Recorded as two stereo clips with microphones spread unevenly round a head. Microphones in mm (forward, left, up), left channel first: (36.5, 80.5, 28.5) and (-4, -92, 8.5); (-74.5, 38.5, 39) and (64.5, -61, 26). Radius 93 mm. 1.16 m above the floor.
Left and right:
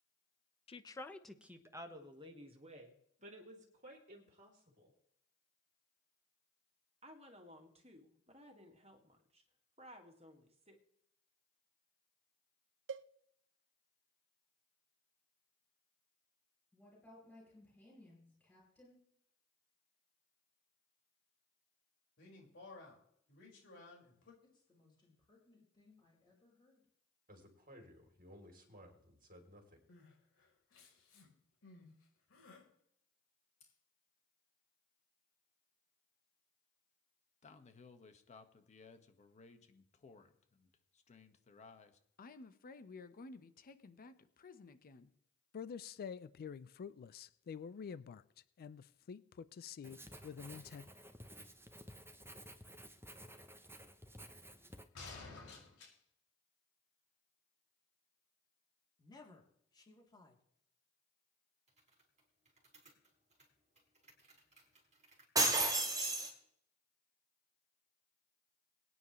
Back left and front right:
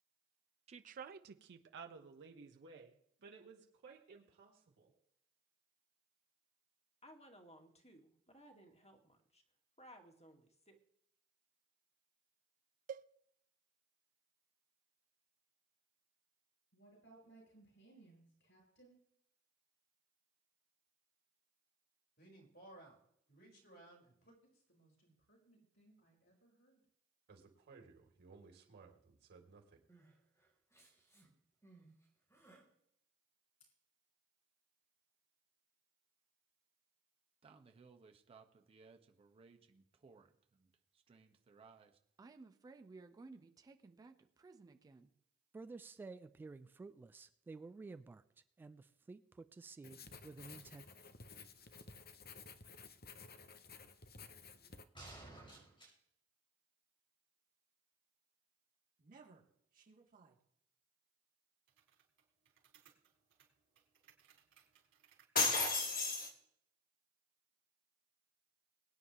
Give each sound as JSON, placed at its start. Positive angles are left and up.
{"t": 0.7, "sound": "a woman speaking", "azimuth_deg": 15, "distance_m": 0.9}
{"t": 7.0, "sound": "a woman speaking", "azimuth_deg": -160, "distance_m": 2.0}
{"t": 12.9, "sound": "a cowbell", "azimuth_deg": -80, "distance_m": 0.5}
{"t": 16.7, "sound": "a woman speaking", "azimuth_deg": 160, "distance_m": 9.5}
{"t": 22.2, "sound": "a man speaking", "azimuth_deg": 110, "distance_m": 5.5}
{"t": 24.4, "sound": "a woman speaking", "azimuth_deg": 145, "distance_m": 4.5}
{"t": 27.3, "sound": "a man speaking", "azimuth_deg": -60, "distance_m": 3.5}
{"t": 29.9, "sound": "crying", "azimuth_deg": 70, "distance_m": 4.0}
{"t": 33.6, "sound": "scissors", "azimuth_deg": 130, "distance_m": 4.0}
{"t": 37.4, "sound": "a man speaking", "azimuth_deg": 20, "distance_m": 1.6}
{"t": 42.2, "sound": "a woman speaking", "azimuth_deg": 35, "distance_m": 1.2}
{"t": 45.5, "sound": "a man speaking", "azimuth_deg": 40, "distance_m": 0.6}
{"t": 49.8, "sound": "writing", "azimuth_deg": 180, "distance_m": 0.8}
{"t": 55.0, "sound": "a gunshot", "azimuth_deg": 80, "distance_m": 6.5}
{"t": 59.0, "sound": "a man speaking", "azimuth_deg": 5, "distance_m": 3.5}
{"t": 61.7, "sound": "typing on a keyboard", "azimuth_deg": -50, "distance_m": 4.0}
{"t": 65.3, "sound": "breaking glass", "azimuth_deg": 180, "distance_m": 2.0}